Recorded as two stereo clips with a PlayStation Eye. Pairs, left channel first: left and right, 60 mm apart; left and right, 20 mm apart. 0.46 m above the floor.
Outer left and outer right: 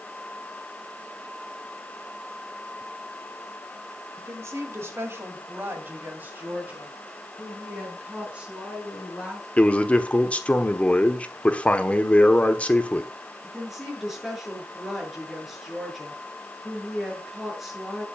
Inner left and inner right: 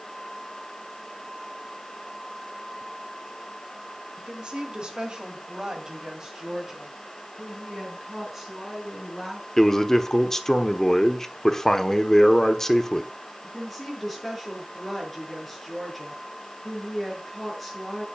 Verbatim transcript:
He received a special grudge against Georgia, whom he had caught slyly laughing. It was a difficult, stormy voyage, but finally they arrived safely. He conceived a special grudge against Georgia, whom he had caught sly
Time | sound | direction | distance
4.2 | a woman speaking | 55° right (ahead or behind) | 2.5 m
9.6 | a man speaking | 20° left (ahead or behind) | 1.1 m
13.4 | a woman speaking | 5° right (ahead or behind) | 5.5 m